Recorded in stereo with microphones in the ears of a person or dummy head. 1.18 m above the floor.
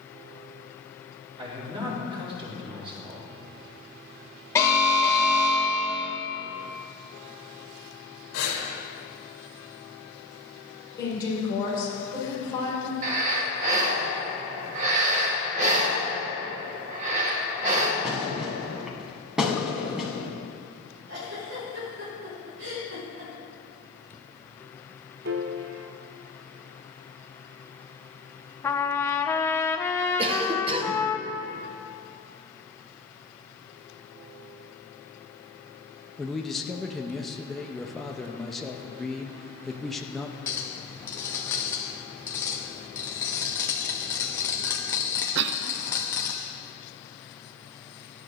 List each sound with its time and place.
1.4 s a man speaking: 35° right (ahead or behind), 3 m
4.5 s an alarm: 10° left (ahead or behind), 1.9 m
8.3 s breathing: 65° left (ahead or behind), 3 m
11.0 s a woman speaking: 15° left (ahead or behind), 4 m
13.0 s breathing: 45° right (ahead or behind), 1.8 m
18.0 s a thud: 5° right (ahead or behind), 1.6 m
21.1 s a giggle: 80° right, 4 m
25.2 s a piano: 55° right (ahead or behind), 0.8 m
28.6 s a trumpet: 10° left (ahead or behind), 0.6 m
30.2 s a cough: 35° right (ahead or behind), 0.9 m
36.2 s a man speaking: centre (ahead or behind), 0.7 m
40.5 s a clink: 15° left (ahead or behind), 0.5 m
45.4 s a cough: 70° right (ahead or behind), 0.6 m